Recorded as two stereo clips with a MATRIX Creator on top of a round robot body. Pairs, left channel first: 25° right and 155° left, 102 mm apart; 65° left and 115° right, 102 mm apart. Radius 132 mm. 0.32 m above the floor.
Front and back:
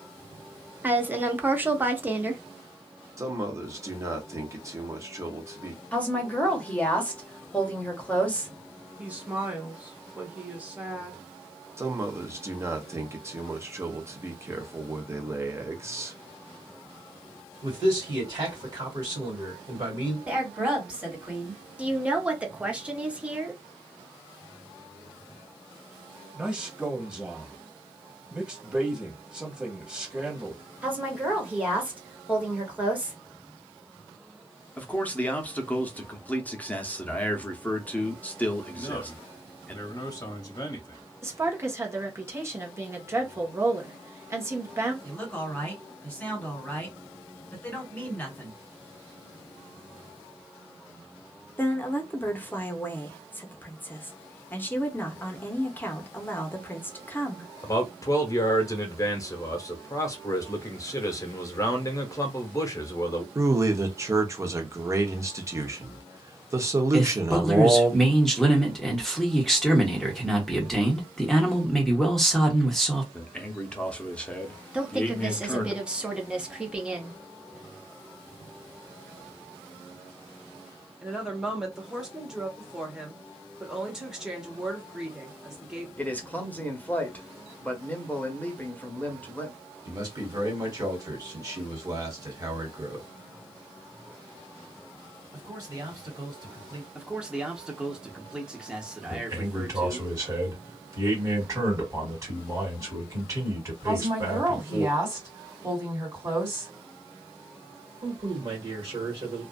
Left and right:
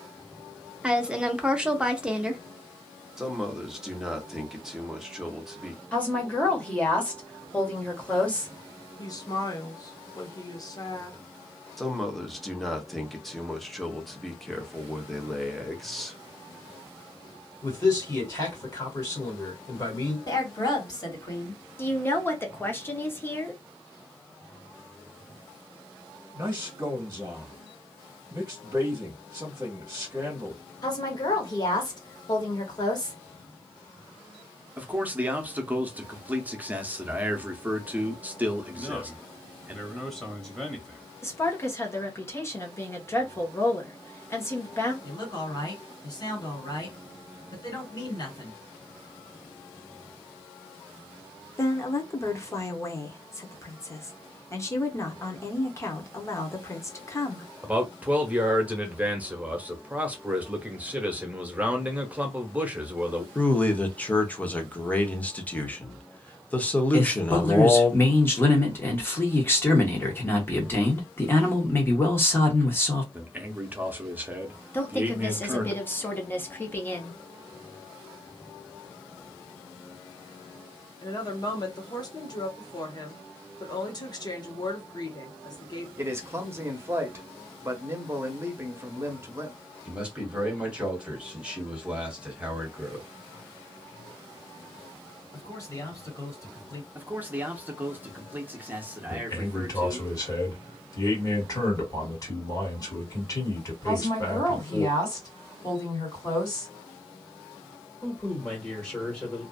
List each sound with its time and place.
0.8 s a woman speaking: 175° right, 0.8 m
3.2 s a man speaking: 170° left, 1.1 m
5.9 s a woman speaking: 25° left, 1.5 m
9.0 s a woman speaking: 90° left, 1.1 m
11.8 s a man speaking: 155° left, 0.9 m
17.6 s a man speaking: 110° left, 1.9 m
20.3 s a woman speaking: 85° left, 1.9 m
21.8 s a woman speaking: 95° left, 0.9 m
26.3 s a man speaking: 140° right, 1.3 m
30.8 s a woman speaking: 85° left, 1.7 m
34.8 s a man speaking: 70° right, 0.9 m
38.8 s a man speaking: 15° right, 1.1 m
41.2 s a woman speaking: 110° left, 1.2 m
45.0 s a man speaking: 50° left, 2 m
51.6 s a woman speaking: 35° left, 1.0 m
57.6 s a man speaking: 50° right, 1.1 m
63.4 s a man speaking: 130° left, 0.9 m
66.9 s a man speaking: 60° left, 1.3 m
73.1 s a man speaking: 80° right, 0.9 m
74.7 s a woman speaking: 95° left, 1.1 m
81.0 s a woman speaking: 75° left, 1.3 m
86.0 s a man speaking: 80° right, 1.0 m
89.8 s a man speaking: 175° left, 1.7 m
95.3 s a man speaking: 110° left, 2 m
97.0 s a man speaking: 135° right, 0.9 m
99.1 s a man speaking: 105° left, 2.0 m
103.8 s a woman speaking: 105° left, 2 m
108.0 s a man speaking: 135° left, 1.4 m